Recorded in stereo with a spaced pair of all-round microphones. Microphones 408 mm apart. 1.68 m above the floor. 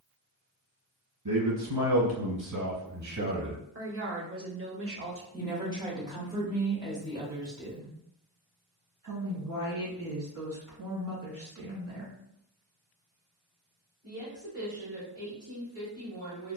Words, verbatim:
David smiled to himself and shouted, "Our yard was a gnomish altar." He never tried to comfort me as the others did. Tell me why it is those poor mothers stand there. The exhibition of eighteen fifty-one was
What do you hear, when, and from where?
1.2 s a man speaking: 60° right (ahead or behind), 1.8 m; by 3.6 s 30° right (ahead or behind), 0.7 m
3.8 s a woman speaking: 35° right (ahead or behind), 0.7 m
5.3 s a woman speaking: 10° right (ahead or behind), 0.8 m
9.0 s a woman speaking: 50° right (ahead or behind), 1.5 m
14.0 s a woman speaking: 60° right (ahead or behind), 1.2 m